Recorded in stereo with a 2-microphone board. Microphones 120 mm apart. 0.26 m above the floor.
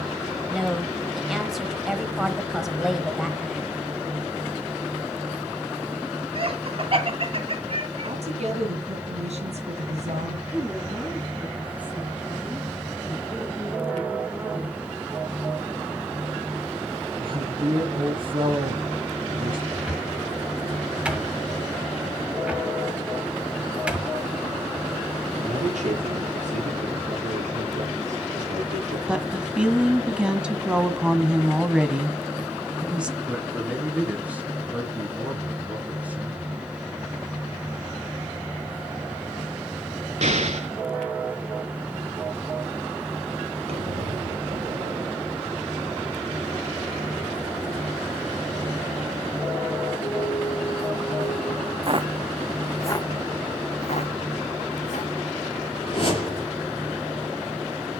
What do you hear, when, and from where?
0.5 s a woman speaking: 5° right (ahead or behind), 1.2 m
6.3 s laughter: 50° right (ahead or behind), 2.5 m
8.0 s a woman speaking: 60° right (ahead or behind), 2.5 m
10.5 s a woman speaking: 10° right (ahead or behind), 2.5 m
17.2 s a man speaking: 45° right (ahead or behind), 1.4 m
19.8 s a cupboard door: 10° right (ahead or behind), 1.6 m
25.4 s a man speaking: 75° right (ahead or behind), 4.5 m
29.1 s a woman speaking: 10° right (ahead or behind), 1.4 m
33.3 s a man speaking: 10° right (ahead or behind), 3.5 m
40.2 s an explosion: 65° right (ahead or behind), 0.7 m
43.7 s a squeak: 50° right (ahead or behind), 3 m
50.0 s singing: 75° left (ahead or behind), 2.5 m
51.8 s footsteps: 50° right (ahead or behind), 0.9 m; by 55.1 s 70° left (ahead or behind), 3 m
55.8 s a whoosh: 45° left (ahead or behind), 5 m